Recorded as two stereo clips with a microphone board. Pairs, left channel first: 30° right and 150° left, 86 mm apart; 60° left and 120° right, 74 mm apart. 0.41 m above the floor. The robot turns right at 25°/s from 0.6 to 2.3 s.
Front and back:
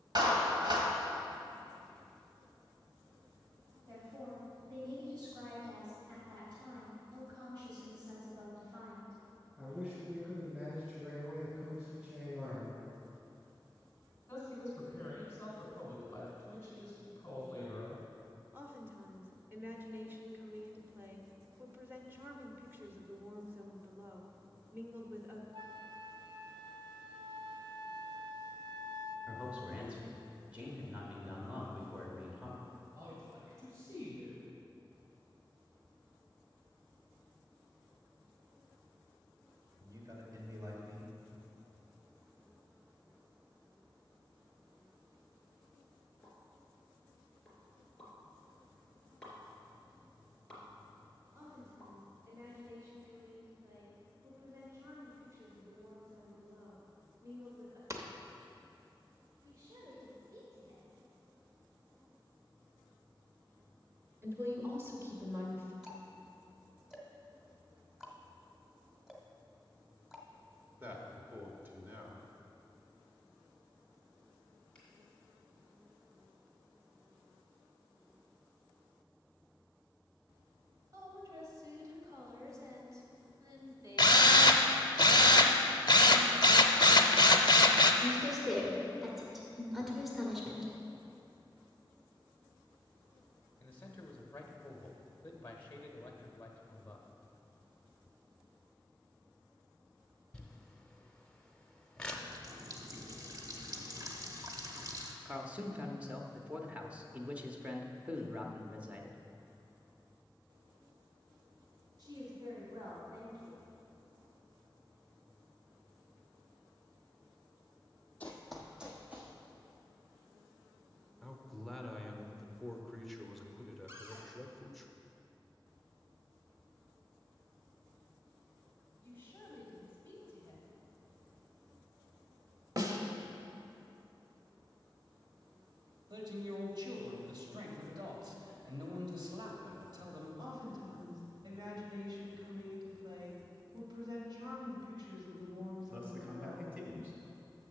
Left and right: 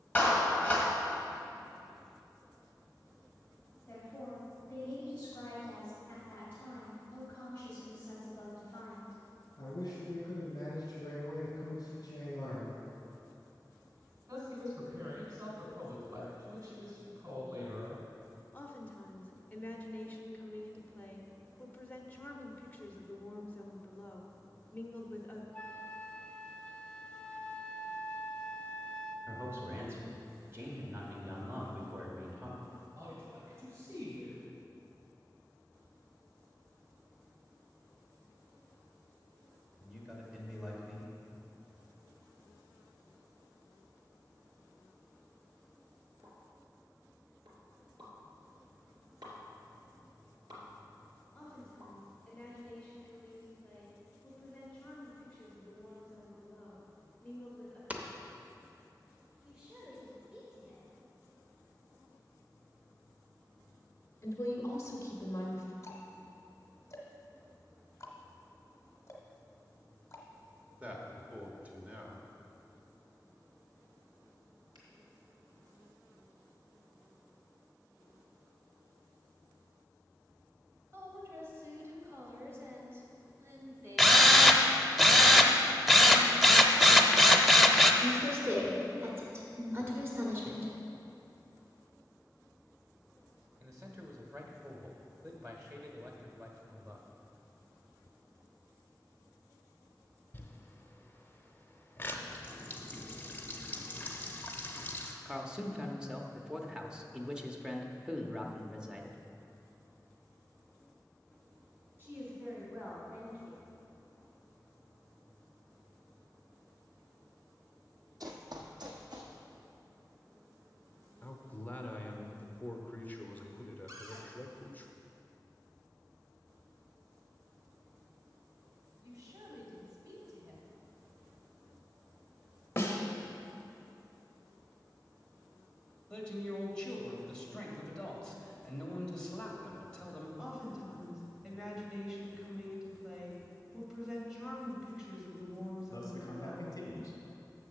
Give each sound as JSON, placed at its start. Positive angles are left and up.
{"t": 0.1, "sound": "a clap", "azimuth_deg": 120, "distance_m": 1.6}
{"t": 3.9, "sound": "a woman speaking", "azimuth_deg": 120, "distance_m": 2.0}
{"t": 9.6, "sound": "a man speaking", "azimuth_deg": 75, "distance_m": 1.9}
{"t": 14.3, "sound": "a woman speaking", "azimuth_deg": -90, "distance_m": 3.0}
{"t": 18.5, "sound": "a woman speaking", "azimuth_deg": 110, "distance_m": 1.0}
{"t": 25.5, "sound": "a flute", "azimuth_deg": 135, "distance_m": 0.7}
{"t": 29.3, "sound": "a man speaking", "azimuth_deg": -145, "distance_m": 1.4}
{"t": 33.0, "sound": "a man speaking", "azimuth_deg": -160, "distance_m": 1.7}
{"t": 39.8, "sound": "a man speaking", "azimuth_deg": 160, "distance_m": 1.8}
{"t": 46.2, "sound": "a pop", "azimuth_deg": -115, "distance_m": 2.5}
{"t": 51.3, "sound": "a woman speaking", "azimuth_deg": 125, "distance_m": 1.6}
{"t": 57.9, "sound": "hammering", "azimuth_deg": 180, "distance_m": 0.8}
{"t": 59.4, "sound": "a woman speaking", "azimuth_deg": 165, "distance_m": 1.4}
{"t": 64.2, "sound": "a woman speaking", "azimuth_deg": 100, "distance_m": 1.1}
{"t": 65.8, "sound": "ticking", "azimuth_deg": 70, "distance_m": 1.1}
{"t": 70.8, "sound": "a man speaking", "azimuth_deg": -170, "distance_m": 1.2}
{"t": 74.8, "sound": "a finger snap", "azimuth_deg": -110, "distance_m": 2.5}
{"t": 80.9, "sound": "a woman speaking", "azimuth_deg": -165, "distance_m": 1.9}
{"t": 84.0, "sound": "a drill", "azimuth_deg": -30, "distance_m": 0.6}
{"t": 88.0, "sound": "a woman speaking", "azimuth_deg": -125, "distance_m": 1.5}
{"t": 93.6, "sound": "a man speaking", "azimuth_deg": -85, "distance_m": 1.2}
{"t": 100.3, "sound": "crumpling", "azimuth_deg": 40, "distance_m": 0.8}
{"t": 102.2, "sound": "a running tap", "azimuth_deg": 120, "distance_m": 0.8}
{"t": 105.2, "sound": "a man speaking", "azimuth_deg": -175, "distance_m": 0.7}
{"t": 112.0, "sound": "a woman speaking", "azimuth_deg": 180, "distance_m": 3.0}
{"t": 118.2, "sound": "running footsteps", "azimuth_deg": -100, "distance_m": 0.9}
{"t": 121.2, "sound": "a man speaking", "azimuth_deg": 60, "distance_m": 0.8}
{"t": 123.9, "sound": "a cupboard door", "azimuth_deg": -155, "distance_m": 1.1}
{"t": 129.0, "sound": "a woman speaking", "azimuth_deg": -90, "distance_m": 1.9}
{"t": 132.8, "sound": "a snare drum", "azimuth_deg": 115, "distance_m": 1.0}
{"t": 136.1, "sound": "a man speaking", "azimuth_deg": 135, "distance_m": 1.6}
{"t": 140.4, "sound": "a woman speaking", "azimuth_deg": 160, "distance_m": 2.0}
{"t": 145.9, "sound": "a man speaking", "azimuth_deg": 85, "distance_m": 1.9}